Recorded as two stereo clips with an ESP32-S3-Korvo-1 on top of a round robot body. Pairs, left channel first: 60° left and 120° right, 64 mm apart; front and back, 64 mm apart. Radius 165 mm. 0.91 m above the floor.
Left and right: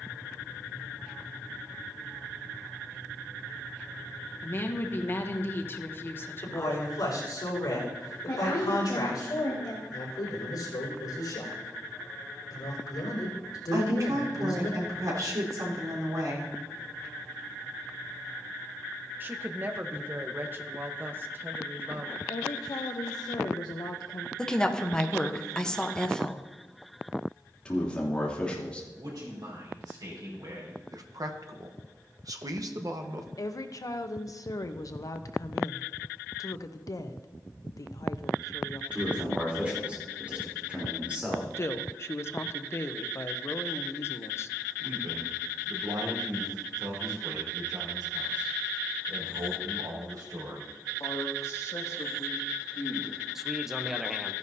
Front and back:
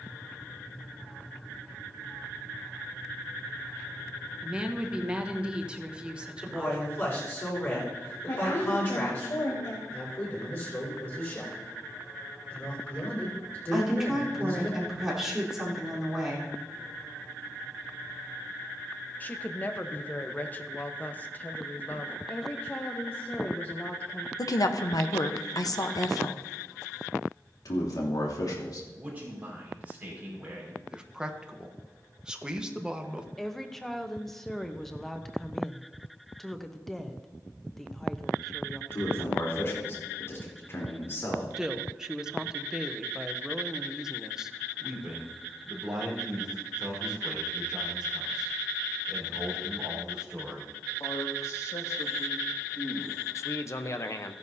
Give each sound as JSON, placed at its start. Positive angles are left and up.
{"t": 4.4, "sound": "a woman speaking", "azimuth_deg": 105, "distance_m": 1.2}
{"t": 6.4, "sound": "a man speaking", "azimuth_deg": 50, "distance_m": 5.0}
{"t": 8.3, "sound": "a woman speaking", "azimuth_deg": 25, "distance_m": 2.0}
{"t": 9.9, "sound": "a man speaking", "azimuth_deg": 55, "distance_m": 5.5}
{"t": 13.7, "sound": "a woman speaking", "azimuth_deg": -100, "distance_m": 3.5}
{"t": 19.2, "sound": "a woman speaking", "azimuth_deg": -65, "distance_m": 1.1}
{"t": 22.3, "sound": "a woman speaking", "azimuth_deg": 65, "distance_m": 0.8}
{"t": 24.4, "sound": "a woman speaking", "azimuth_deg": -20, "distance_m": 1.1}
{"t": 27.6, "sound": "a man speaking", "azimuth_deg": -15, "distance_m": 3.0}
{"t": 28.9, "sound": "a man speaking", "azimuth_deg": -120, "distance_m": 5.0}
{"t": 30.9, "sound": "a man speaking", "azimuth_deg": -105, "distance_m": 1.3}
{"t": 33.4, "sound": "a woman speaking", "azimuth_deg": 85, "distance_m": 1.0}
{"t": 38.9, "sound": "a man speaking", "azimuth_deg": -50, "distance_m": 3.5}
{"t": 41.6, "sound": "a woman speaking", "azimuth_deg": 100, "distance_m": 0.9}
{"t": 44.8, "sound": "a man speaking", "azimuth_deg": -105, "distance_m": 4.5}
{"t": 51.0, "sound": "a man speaking", "azimuth_deg": 30, "distance_m": 1.8}
{"t": 53.4, "sound": "a man speaking", "azimuth_deg": -40, "distance_m": 0.9}